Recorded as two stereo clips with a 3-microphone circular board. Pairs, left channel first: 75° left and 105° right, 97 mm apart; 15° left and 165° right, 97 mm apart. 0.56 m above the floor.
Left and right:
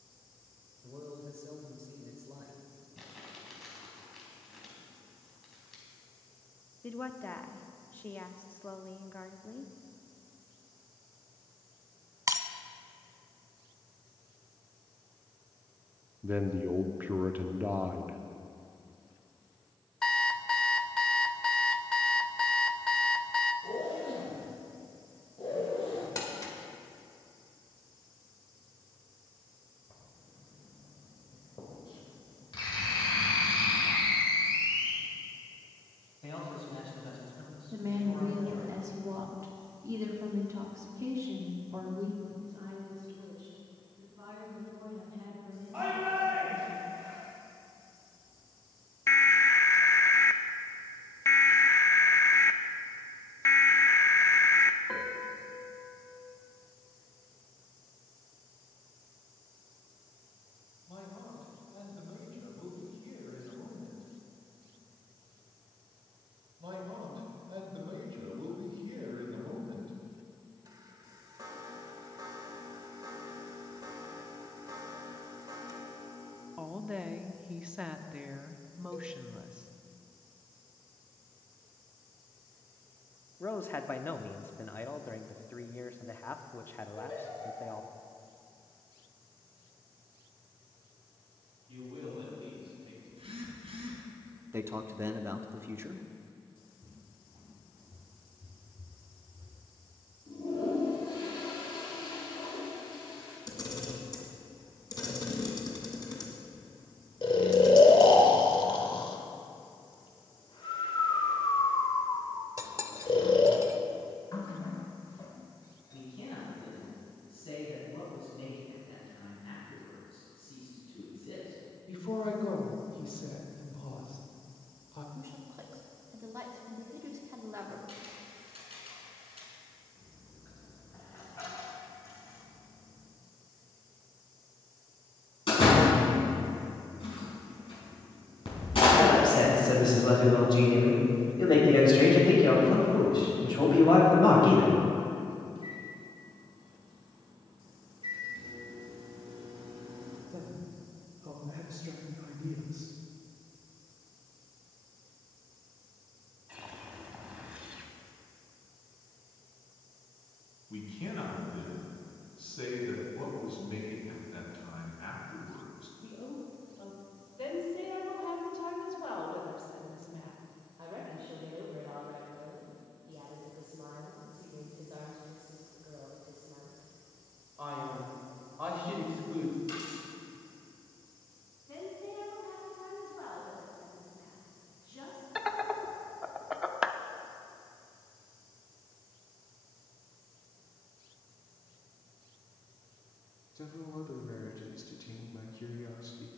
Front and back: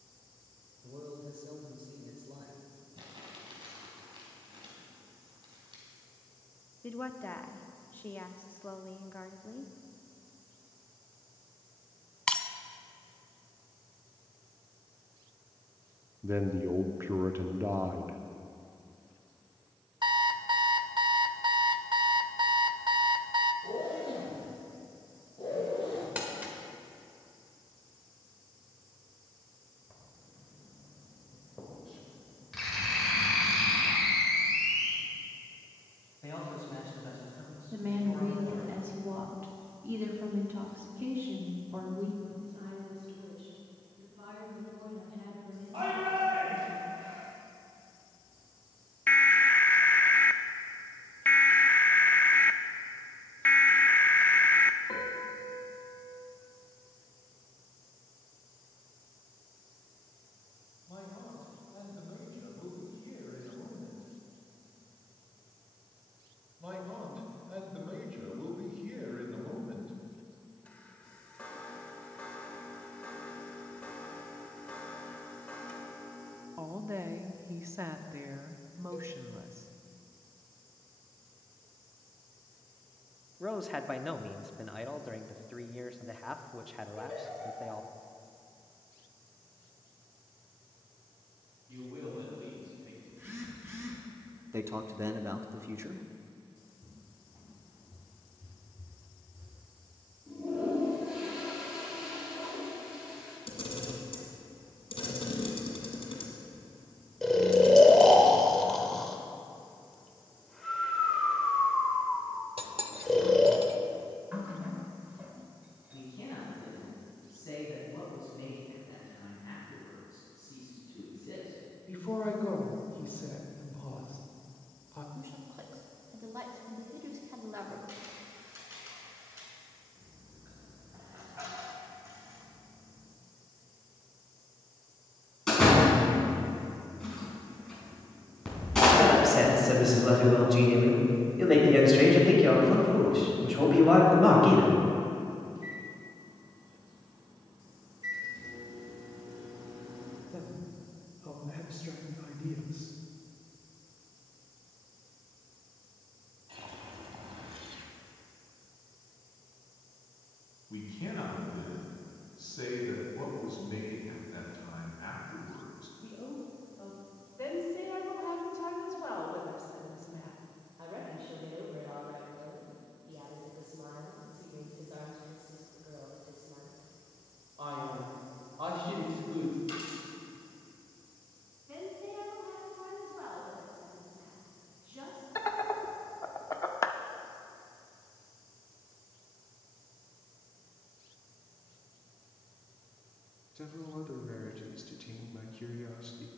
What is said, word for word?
The world has seldom seen its like. Did what die? She asked slowly and guardedly. Then the old Puritan died. They also smashed the vessel's compass. The man reeled as he walked, either from intoxication or weakness. His eyelids twitched. The fire he would have had for him. Are you ready? My aunt and the Major will be here in a moment. My aunt and the Major will be here in a moment. All day he sat there, motionless. Rose had by no means been idle during the three years and a half which had elapsed since they all... You will at least take... They talked then about the future? We cannot then say that what was made at that time afterwards ceased to exist. Before I go, he said, and paused. A crucial click, and the lights from the theater's candelabrum. Upset, said Missus Leffingwell genially. You'll make the young stranger think you're plumb foolish, which won't be wide of the mark either. Then, our abstract ideas. We cannot, then, say that what was made at that time afterwards... We oh, oh. Then say I'm a happy time as well with our son, Miss Mapp. I reckon she'll get over it all right, though, he added with a smile, as he raised his arm to assist the girl to dismount. I, uh, I should exclude... Then say I'm a happy time as well with our son, Miss Mapp. Just... Several other marriages detained my curiosity.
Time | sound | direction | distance
0.8 | a man speaking | 165° right | 2.5 m
3.0 | crumpling | 165° left | 3 m
6.8 | a woman speaking | 40° left | 0.6 m
12.3 | breaking glass | 60° right | 0.5 m
16.2 | a man speaking | 150° right | 0.7 m
20.0 | an alarm clock | 155° left | 0.5 m
23.6 | a zipper | 55° left | 4.5 m
26.1 | crumpling | 125° left | 1.9 m
29.9 | writing | 100° left | 3 m
36.2 | a man speaking | 75° left | 4 m
37.7 | a woman speaking | 120° right | 1.3 m
42.4 | a woman speaking | 155° right | 5 m
45.7 | a shout | 175° right | 3 m
49.1 | an alarm | 65° left | 0.5 m
54.9 | a piano | 15° right | 1.4 m
60.9 | a man speaking | 60° left | 3 m
66.6 | a man speaking | 90° right | 2.5 m
70.7 | a chime | 60° right | 1.2 m
76.6 | a woman speaking | 170° right | 0.6 m
78.9 | a cowbell | 55° left | 1.1 m
83.4 | a man speaking | 105° left | 0.6 m
87.0 | a giggle | 105° left | 4.5 m
91.7 | a man speaking | 125° right | 4.5 m
93.1 | a phone buzzing | 100° right | 2 m
94.5 | a man speaking | 140° right | 0.7 m
96.8 | a cupboard door | 115° right | 4 m
100.3 | a toilet flushing | 110° left | 4.5 m
103.5 | a camera shutter | 25° left | 2 m
107.2 | snoring | 100° left | 1.2 m
112.6 | cutlery clinking | 160° right | 0.7 m
114.3 | a running tap | 120° left | 1.6 m
115.9 | a man speaking | 65° left | 4 m
121.9 | a woman speaking | 85° left | 1.8 m
125.2 | a woman speaking | 135° right | 1.3 m
127.9 | a camera shutter | 110° right | 3.5 m
130.0 | a dropped coin | 135° left | 4 m
135.5 | a door slam | 100° left | 4.5 m
139.0 | a man speaking | 105° left | 3.5 m
145.6 | a microwave | 125° right | 3.5 m
150.3 | a man speaking | 75° right | 1.6 m
156.5 | a whoosh | straight behind | 1.3 m
160.7 | a man speaking | 55° left | 3 m
166.0 | a woman speaking | 75° left | 2.5 m
167.4 | a woman speaking | 70° left | 2 m
170.8 | a woman speaking | 135° right | 1.8 m
177.6 | a man speaking | 175° right | 2.5 m
179.7 | a dropped coin | 40° left | 4.5 m
181.7 | a woman speaking | 120° left | 4.5 m
185.3 | laughter | 25° right | 1.0 m
186.8 | a clap | 30° right | 0.5 m
193.6 | a man speaking | 95° left | 1.2 m